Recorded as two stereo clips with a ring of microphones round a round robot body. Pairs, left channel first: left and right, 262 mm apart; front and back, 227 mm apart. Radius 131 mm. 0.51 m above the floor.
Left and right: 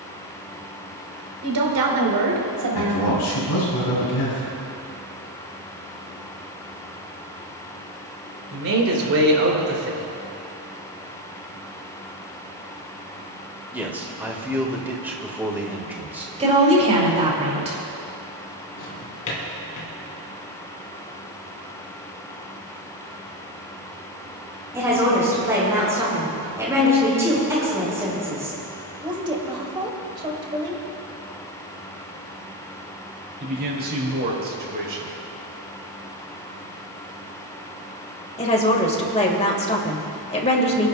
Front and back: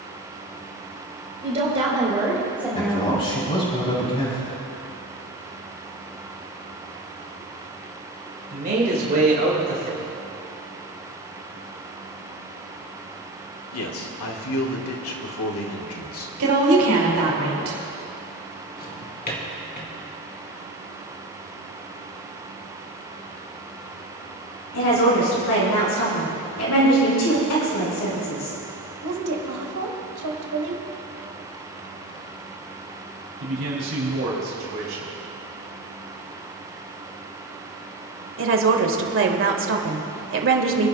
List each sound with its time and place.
1.4 s a woman speaking: 120° right, 3 m; by 3.2 s 85° right, 3.5 m
2.8 s a man speaking: 60° left, 4.5 m
8.5 s a man speaking: 125° right, 3 m
13.7 s a man speaking: 10° right, 1.5 m
16.4 s a woman speaking: 155° right, 5 m
18.8 s a drawer: 50° left, 3 m
24.7 s a woman speaking: 10° right, 5 m
29.0 s a woman speaking: 165° right, 2 m
33.4 s a man speaking: 140° right, 4.5 m
38.4 s a woman speaking: 155° left, 1.6 m